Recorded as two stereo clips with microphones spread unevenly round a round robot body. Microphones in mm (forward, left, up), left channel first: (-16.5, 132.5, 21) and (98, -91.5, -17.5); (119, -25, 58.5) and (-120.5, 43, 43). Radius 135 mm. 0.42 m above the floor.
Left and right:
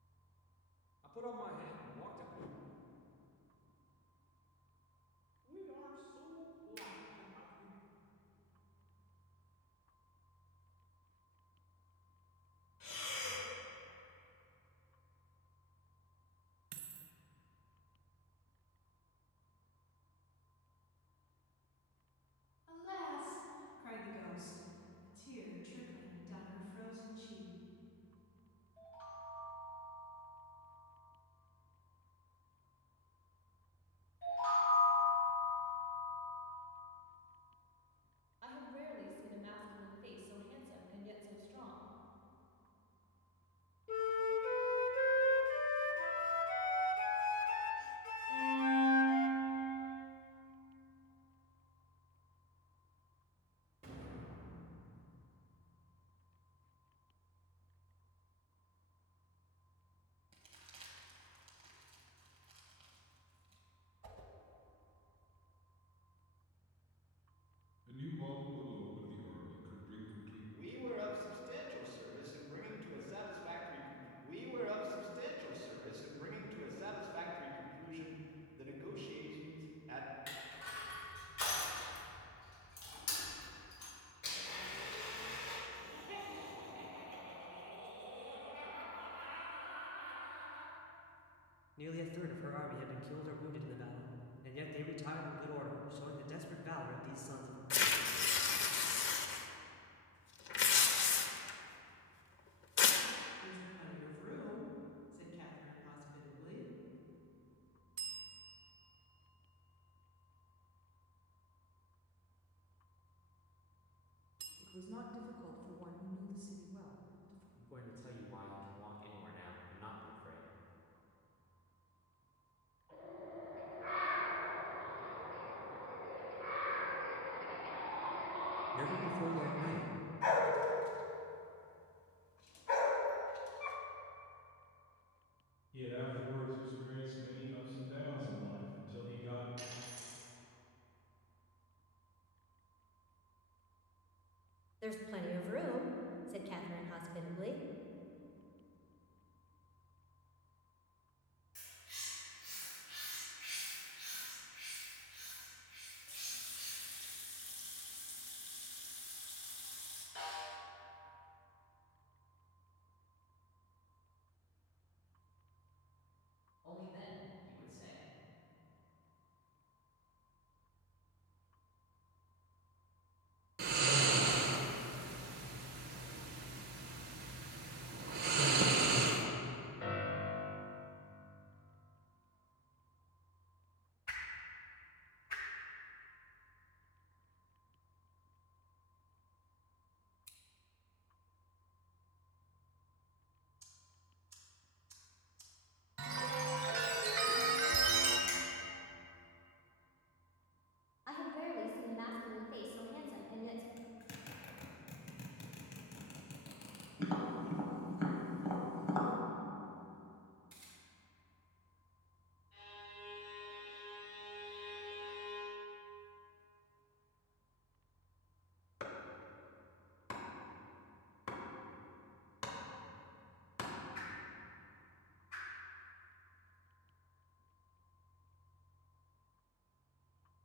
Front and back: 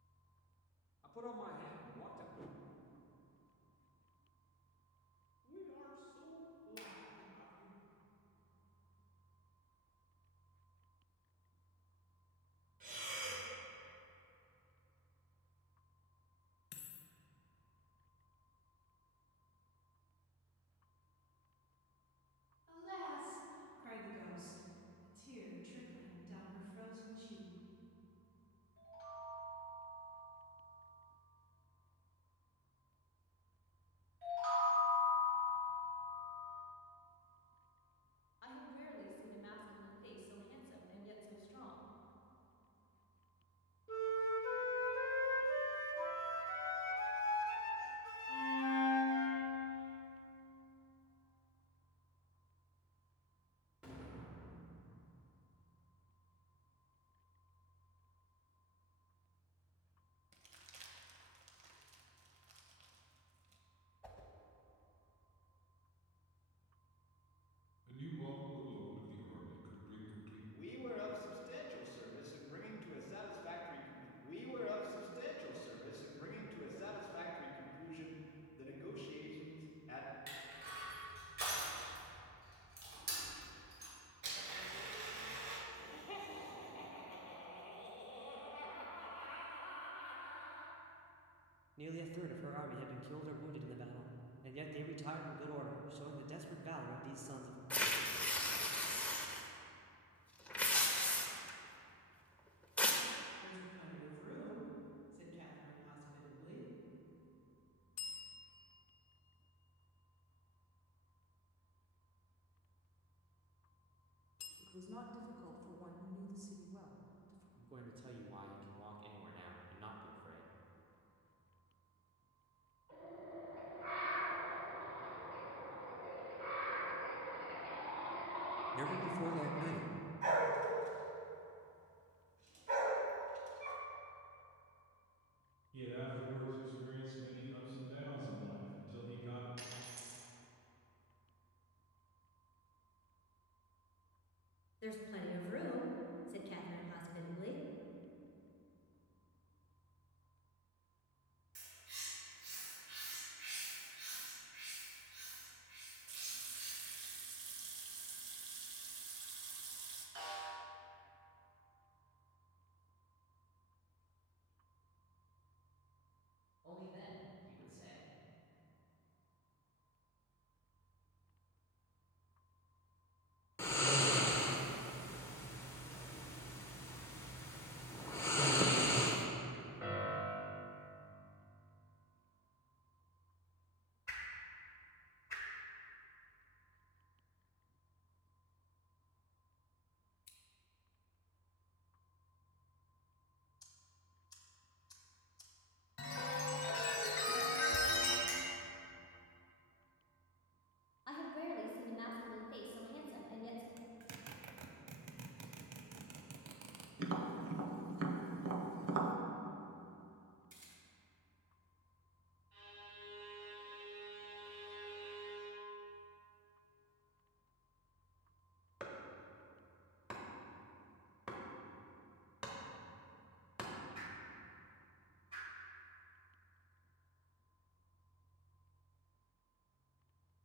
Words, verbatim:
I put on my hat and walked up to him. We are so glad to have you. Alas, cried the ghost, a tear trickling down her frozen cheek. I have rarely seen a masculine face so handsome and yet so strong. A new ball below with the army could bring complete. We were of substantial service in bringing to a satisfactory. We were of substantial service in bringing to a satisfactory conclusion the negotiations at. Nearly a third of her army had been killed or wounded in the battle, and yet they retired in good order, showing the desperate valor of these sons of There's plenty of room, said Catherine hospitably. It was not difficult for one who knew the city well. I'm going to tell you why you can walk anywhere now and not be afraid. Never before that night. He had afterwards experienced many ups and downs in life until he got. There's plenty of room, said Catherine hospitably. Only then, he would say. Face so handsome and yet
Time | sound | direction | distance
1.0 | a man speaking | 60° left | 1.5 m
2.3 | a whoosh | 75° left | 0.7 m
5.4 | a woman speaking | 35° right | 1.5 m
6.8 | a finger snap | 90° right | 1.3 m
12.8 | breathing | 120° left | 1.7 m
16.7 | a dropped coin | 65° right | 0.6 m
22.7 | a woman speaking | 110° left | 2.5 m
28.8 | a chime | 25° left | 1.4 m
34.2 | a chime | 160° right | 2.5 m
38.4 | a woman speaking | 25° right | 1.4 m
43.9 | a flute | 60° left | 0.7 m
48.3 | a violin | 170° left | 1.7 m
53.8 | an explosion | 115° right | 1.4 m
60.3 | crumpling | 135° right | 0.8 m
64.0 | a whoosh | 100° right | 0.7 m
67.9 | a man speaking | 135° right | 2 m
70.5 | a man speaking | 55° right | 1.3 m
74.2 | a man speaking | 50° right | 1.2 m
80.3 | crushing | 120° left | 2.5 m
84.2 | a blender | 170° left | 1.7 m
85.7 | laughter | 70° right | 1.7 m
91.8 | a man speaking | 140° left | 0.8 m
97.7 | tearing paper | 70° left | 0.6 m
103.4 | a woman speaking | 100° left | 2.5 m
108.0 | a bell | 30° right | 0.9 m
114.6 | a woman speaking | 130° right | 1.1 m
117.6 | a man speaking | 155° right | 0.8 m
122.9 | a bird | 150° right | 2 m
128.7 | a man speaking | 115° right | 0.8 m
130.2 | a dog barking | 100° left | 1.0 m
135.7 | a man speaking | 145° left | 1.9 m
139.6 | a dropped coin | 140° right | 1.5 m
144.8 | a woman speaking | 20° left | 1.2 m
151.6 | a bird | 165° right | 1.8 m
156.1 | a running tap | 175° right | 1.0 m
160.2 | a snare drum | 175° left | 2.5 m
166.6 | a man speaking | 115° left | 2.5 m
173.6 | snoring | 100° right | 0.6 m
179.8 | a piano | 90° left | 1.3 m
184.1 | a whoosh | 65° left | 1.8 m
190.3 | scissors | 35° left | 1.0 m
193.6 | ticking | 70° right | 1.2 m
196.0 | a chime | 55° right | 1.4 m
198.3 | a finger snap | 130° left | 2.5 m
201.1 | a woman speaking | 30° left | 1.2 m
203.8 | a zipper | 175° left | 0.7 m
207.0 | tapping | 160° right | 0.7 m
210.5 | a camera shutter | 145° right | 1.9 m
212.5 | a violin | 170° left | 2.5 m
218.8 | chopping | 80° left | 1.3 m
223.9 | a whoosh | 100° left | 2.5 m